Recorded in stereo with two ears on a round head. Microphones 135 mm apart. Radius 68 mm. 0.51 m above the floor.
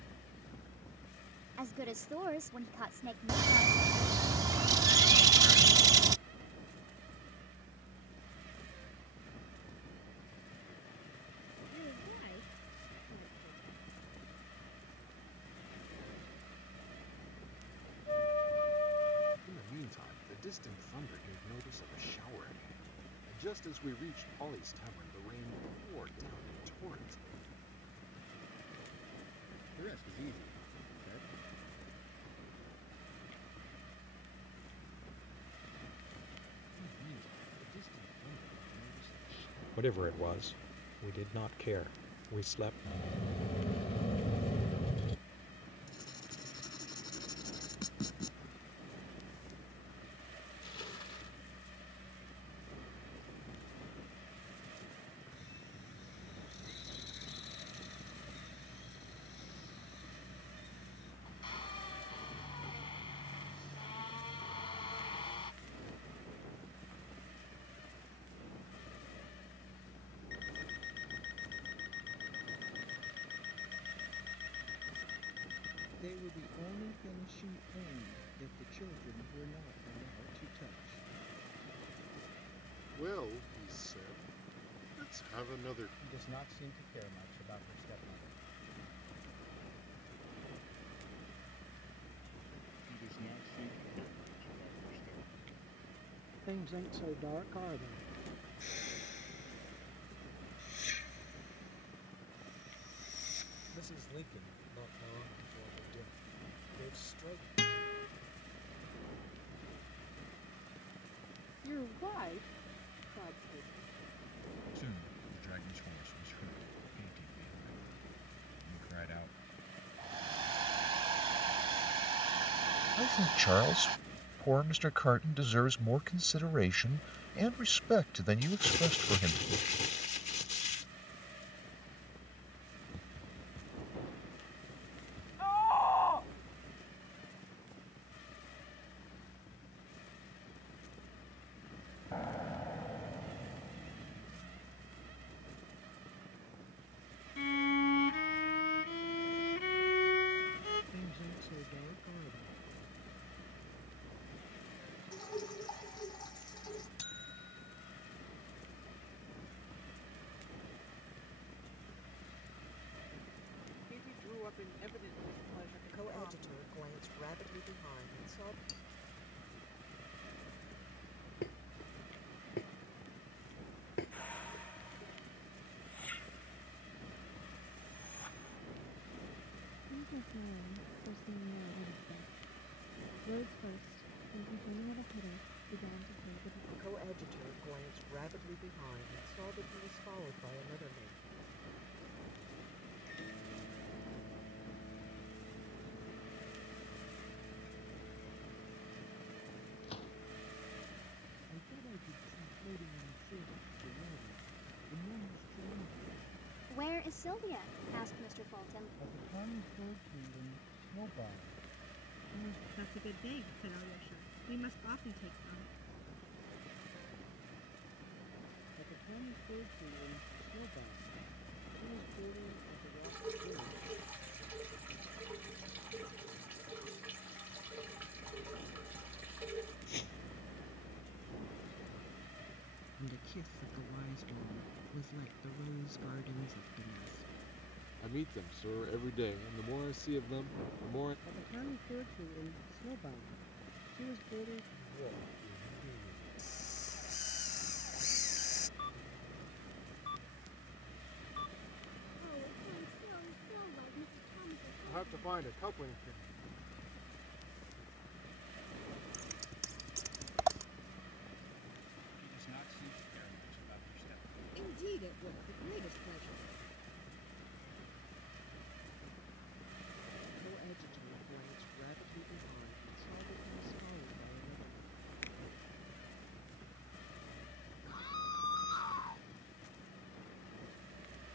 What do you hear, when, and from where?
1.6 s a woman speaking: 15° right (ahead or behind)
3.3 s a bird: 20° right (ahead or behind)
11.7 s a woman speaking: 85° left
18.1 s a flute: 45° left (ahead or behind)
19.5 s a man speaking: 20° left (ahead or behind)
26.2 s a splash: 5° left (ahead or behind)
29.8 s a man speaking: 60° left (ahead or behind)
36.8 s a man speaking: 45° left (ahead or behind)
39.8 s a man speaking: 45° left (ahead or behind)
42.9 s a sliding door: 40° left (ahead or behind)
45.9 s writing: 30° left (ahead or behind)
50.5 s crushing: 30° left (ahead or behind)
55.3 s a bird: 85° left
61.2 s a squeak: 35° left (ahead or behind)
70.3 s an alarm clock: 80° left
76.0 s a woman speaking: 5° left (ahead or behind)
82.9 s a man speaking: 5° left (ahead or behind)
86.0 s a man speaking: 25° left (ahead or behind)
92.9 s a man speaking: 55° left (ahead or behind)
96.5 s a man speaking: 25° right (ahead or behind)
98.6 s a whoosh: 50° left (ahead or behind)
103.7 s a man speaking: 35° left (ahead or behind)
107.6 s a guitar: 75° left (ahead or behind)
111.6 s a woman speaking: 20° left (ahead or behind)
114.8 s a man speaking: 70° left (ahead or behind)
120.0 s a hair dryer: 30° right (ahead or behind)
123.0 s a man speaking: centre (ahead or behind)
128.4 s crumpling: 50° left (ahead or behind)
132.9 s tapping: 5° right (ahead or behind)
135.4 s a scream: 15° left (ahead or behind)
142.1 s an explosion: 20° left (ahead or behind)
147.4 s a violin: 70° left (ahead or behind)
150.9 s a man speaking: 50° left (ahead or behind)
155.1 s dripping: 30° left (ahead or behind)
157.0 s a buzzer: 45° left (ahead or behind)
163.9 s a woman speaking: 15° left (ahead or behind)
165.8 s a woman speaking: 25° left (ahead or behind)
168.7 s cutlery clinking: 65° left (ahead or behind)
171.4 s dishes clattering: 75° left (ahead or behind)
174.1 s a whoosh: 10° left (ahead or behind)
179.9 s a woman speaking: 70° left (ahead or behind)
186.7 s a woman speaking: 10° right (ahead or behind)
193.1 s a microwave: 70° left (ahead or behind)
199.8 s a gunshot: 40° left (ahead or behind)
201.5 s a man speaking: 15° left (ahead or behind)
206.7 s a woman speaking: 20° left (ahead or behind)
209.0 s a man speaking: 45° left (ahead or behind)
212.8 s a woman speaking: 55° left (ahead or behind)
218.8 s a man speaking: 75° left (ahead or behind)
223.0 s dripping: 10° right (ahead or behind)
229.9 s a whoosh: 80° left
233.0 s a woman speaking: 80° left
238.0 s a man speaking: 40° left (ahead or behind)
241.2 s a man speaking: 20° left (ahead or behind)
244.7 s a man speaking: 60° left (ahead or behind)
246.4 s a drill: 55° left (ahead or behind)
248.8 s a camera shutter: 30° left (ahead or behind)
252.2 s a woman speaking: 80° left
254.9 s a man speaking: 20° left (ahead or behind)
259.1 s scissors: 20° right (ahead or behind)
262.2 s a man speaking: 65° left (ahead or behind)
264.6 s a woman speaking: 40° left (ahead or behind)
270.3 s a woman speaking: 75° left (ahead or behind)
275.2 s a finger snap: 15° left (ahead or behind)
277.9 s a scream: 30° left (ahead or behind)